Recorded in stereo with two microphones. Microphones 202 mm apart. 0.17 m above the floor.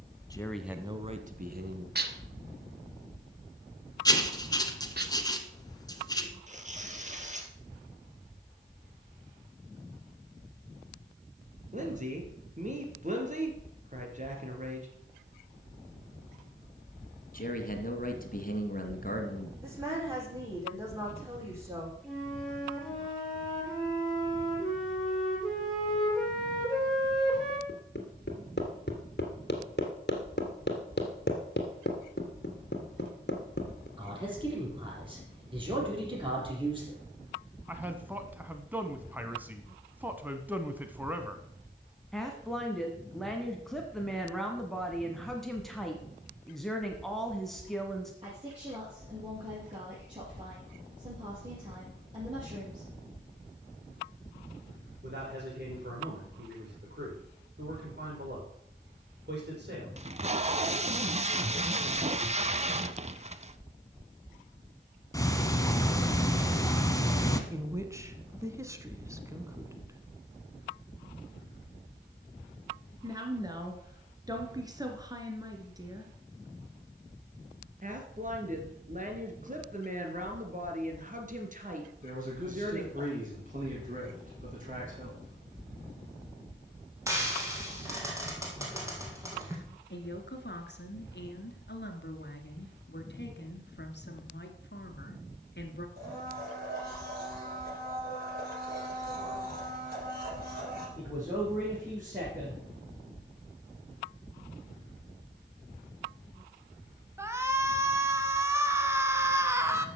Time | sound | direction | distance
0.3 | a man speaking | 20° left (ahead or behind) | 1.0 m
1.9 | dishes clattering | 55° right (ahead or behind) | 1.2 m
4.0 | writing | 20° left (ahead or behind) | 1.3 m
6.5 | tearing paper | 35° right (ahead or behind) | 2.0 m
11.7 | a man speaking | 35° right (ahead or behind) | 3 m
17.3 | a man speaking | 45° left (ahead or behind) | 2 m
19.6 | a woman speaking | 15° right (ahead or behind) | 6.5 m
22.0 | a flute | 5° left (ahead or behind) | 4 m
27.7 | hammering | 55° left (ahead or behind) | 2.5 m
34.0 | a man speaking | 25° right (ahead or behind) | 6 m
37.7 | a man speaking | 10° right (ahead or behind) | 1.2 m
42.1 | a woman speaking | centre (ahead or behind) | 1.4 m
48.2 | a woman speaking | 25° right (ahead or behind) | 5 m
55.0 | a man speaking | 55° right (ahead or behind) | 6 m
60.0 | tape being pulled | 35° right (ahead or behind) | 0.6 m
65.1 | ticking | 15° left (ahead or behind) | 1.3 m
67.5 | a woman speaking | 15° right (ahead or behind) | 1.3 m
73.0 | a woman speaking | 20° right (ahead or behind) | 2.5 m
77.8 | a woman speaking | 40° right (ahead or behind) | 2.5 m
82.0 | a man speaking | 40° right (ahead or behind) | 7.5 m
87.1 | frying | 15° right (ahead or behind) | 4 m
89.9 | a woman speaking | 60° left (ahead or behind) | 1.9 m
96.0 | a blender | 50° right (ahead or behind) | 6 m
101.0 | a man speaking | 15° right (ahead or behind) | 5 m
107.2 | a shout | 15° right (ahead or behind) | 1.3 m